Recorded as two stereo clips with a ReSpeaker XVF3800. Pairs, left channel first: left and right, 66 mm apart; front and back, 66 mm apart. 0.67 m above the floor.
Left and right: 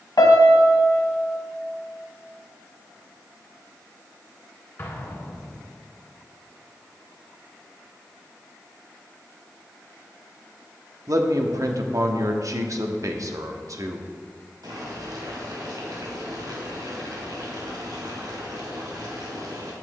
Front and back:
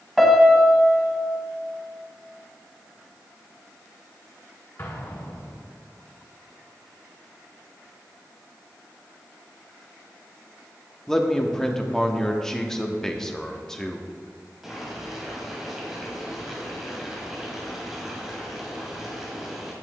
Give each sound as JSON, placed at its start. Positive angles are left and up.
{"t": 0.2, "sound": "a piano", "azimuth_deg": 90, "distance_m": 1.0}
{"t": 4.8, "sound": "an explosion", "azimuth_deg": 40, "distance_m": 1.4}
{"t": 11.1, "sound": "a man speaking", "azimuth_deg": -80, "distance_m": 0.9}
{"t": 14.6, "sound": "boiling", "azimuth_deg": -95, "distance_m": 1.9}